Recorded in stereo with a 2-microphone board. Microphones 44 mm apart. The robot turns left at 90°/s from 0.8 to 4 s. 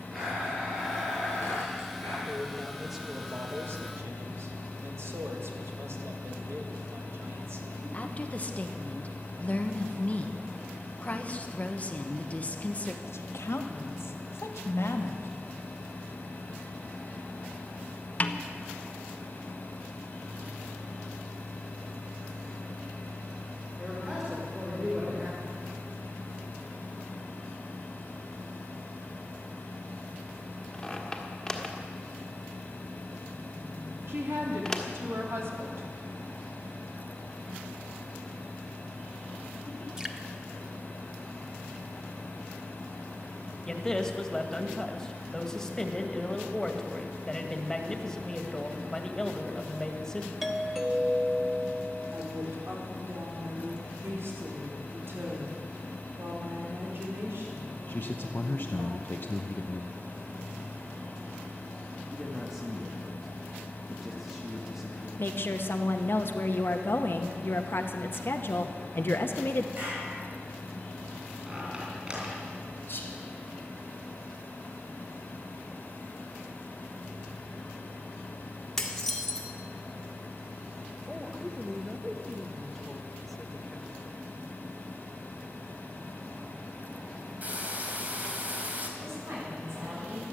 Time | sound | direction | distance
0.1 | a blender | 175° left | 8.5 m
2.3 | a man speaking | 55° left | 2 m
7.9 | a woman speaking | 35° left (ahead or behind) | 1.3 m
13.0 | a woman speaking | 80° left | 1.6 m
18.2 | a snare drum | 35° left (ahead or behind) | 0.9 m
23.8 | a man speaking | 10° right (ahead or behind) | 4 m
30.7 | a squeak | 10° left (ahead or behind) | 1.5 m
34.1 | a woman speaking | 65° right (ahead or behind) | 3 m
40.0 | dripping | 15° right (ahead or behind) | 1.1 m
43.6 | a man speaking | 15° left (ahead or behind) | 1.6 m
50.4 | a doorbell | 5° right (ahead or behind) | 1.6 m
52.1 | a woman speaking | 65° right (ahead or behind) | 4.5 m
57.9 | a man speaking | 50° left (ahead or behind) | 0.7 m
62.1 | a man speaking | 5° right (ahead or behind) | 2.0 m
65.2 | a woman speaking | 55° left (ahead or behind) | 1.1 m
69.8 | a clap | 45° right (ahead or behind) | 7 m
71.5 | a squeak | 25° right (ahead or behind) | 5 m
72.9 | whispering | 50° left (ahead or behind) | 2.5 m
78.8 | dishes clattering | 10° left (ahead or behind) | 1.9 m
81.1 | a woman speaking | 5° left (ahead or behind) | 1.4 m
87.4 | frying | 40° right (ahead or behind) | 2 m
89.0 | a woman speaking | 85° right | 7.5 m